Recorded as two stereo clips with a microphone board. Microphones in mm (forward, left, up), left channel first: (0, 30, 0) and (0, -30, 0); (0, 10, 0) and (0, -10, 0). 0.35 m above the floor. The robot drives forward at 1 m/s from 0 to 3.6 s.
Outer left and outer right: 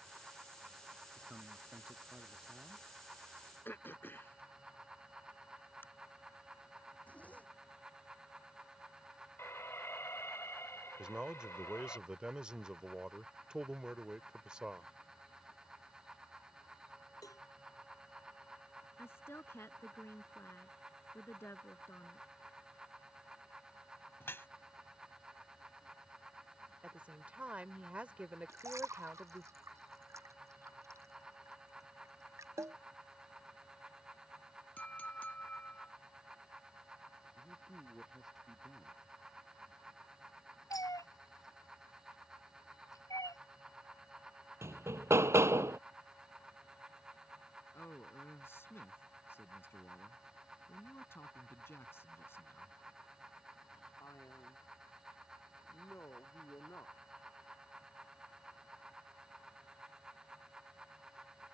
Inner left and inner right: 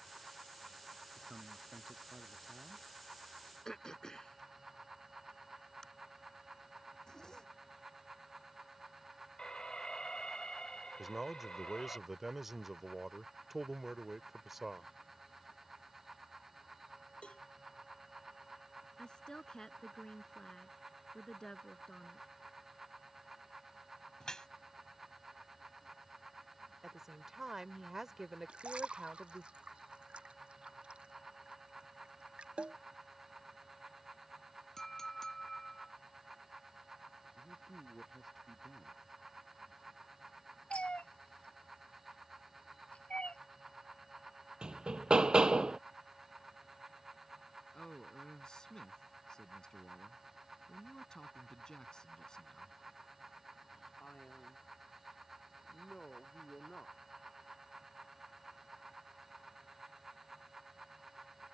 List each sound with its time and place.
1.2 s a man speaking: 20° right (ahead or behind); by 2.9 s 15° right (ahead or behind)
3.6 s throat clearing: 35° left (ahead or behind)
7.0 s a zipper: 25° left (ahead or behind)
9.4 s an alarm: 45° left (ahead or behind)
11.0 s a man speaking: 15° right (ahead or behind)
17.2 s a cowbell: 70° left (ahead or behind)
19.0 s a woman speaking: 45° left (ahead or behind)
24.2 s dripping: 40° left (ahead or behind)
26.8 s a woman speaking: 25° right (ahead or behind)
28.5 s a splash: 55° right (ahead or behind)
34.8 s a clink: 25° left (ahead or behind)
37.4 s a man speaking: 5° right (ahead or behind)
40.7 s a cat meowing: 90° left
44.6 s hammering: 50° right (ahead or behind)
47.7 s a man speaking: 40° left (ahead or behind)
54.0 s a man speaking: 55° left (ahead or behind)